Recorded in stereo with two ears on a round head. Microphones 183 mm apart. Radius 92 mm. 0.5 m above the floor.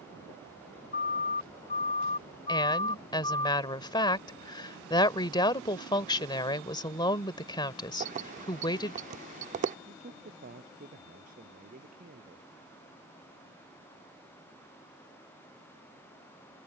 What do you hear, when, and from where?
0.9 s a siren: 45° left (ahead or behind); by 3.5 s 20° left (ahead or behind)
2.5 s a woman speaking: 20° left (ahead or behind)
8.0 s keys jangling: 35° right (ahead or behind)
9.9 s a man speaking: 40° right (ahead or behind)